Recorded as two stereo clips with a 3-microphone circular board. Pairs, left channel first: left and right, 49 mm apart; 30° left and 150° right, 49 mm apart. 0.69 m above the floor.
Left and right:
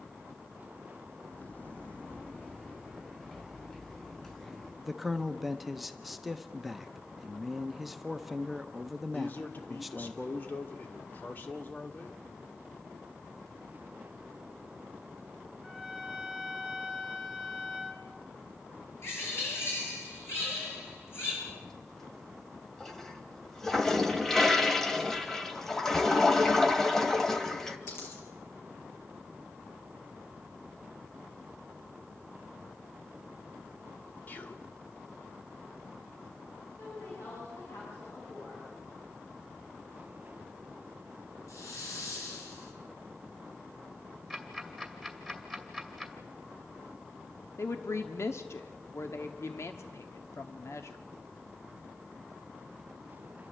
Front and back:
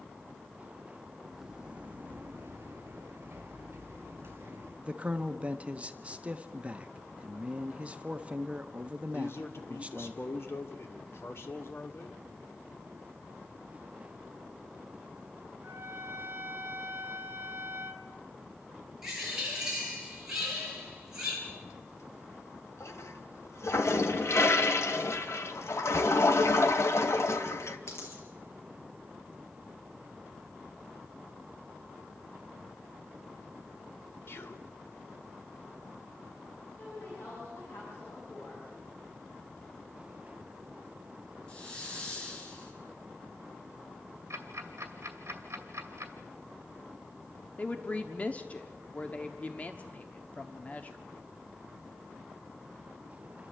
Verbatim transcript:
The colonel bent his stiff back and ran his forefinger over the map. These are to be disposed of in parcels, are they? They would breed mischief were they emancipated from the measure.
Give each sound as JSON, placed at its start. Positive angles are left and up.
{"t": 1.3, "sound": "footsteps", "azimuth_deg": 120, "distance_m": 0.9}
{"t": 4.8, "sound": "a man speaking", "azimuth_deg": -175, "distance_m": 0.7}
{"t": 9.1, "sound": "a man speaking", "azimuth_deg": 45, "distance_m": 2.0}
{"t": 15.6, "sound": "a trumpet", "azimuth_deg": 180, "distance_m": 2.5}
{"t": 19.0, "sound": "a bird", "azimuth_deg": 130, "distance_m": 7.5}
{"t": 21.5, "sound": "a toilet flushing", "azimuth_deg": 10, "distance_m": 1.4}
{"t": 27.9, "sound": "a dropped coin", "azimuth_deg": 55, "distance_m": 4.0}
{"t": 34.3, "sound": "whispering", "azimuth_deg": 45, "distance_m": 1.6}
{"t": 36.8, "sound": "a woman speaking", "azimuth_deg": 65, "distance_m": 7.0}
{"t": 41.5, "sound": "a hiss", "azimuth_deg": 100, "distance_m": 4.5}
{"t": 44.3, "sound": "ticking", "azimuth_deg": 180, "distance_m": 2.0}
{"t": 47.6, "sound": "a woman speaking", "azimuth_deg": 85, "distance_m": 1.0}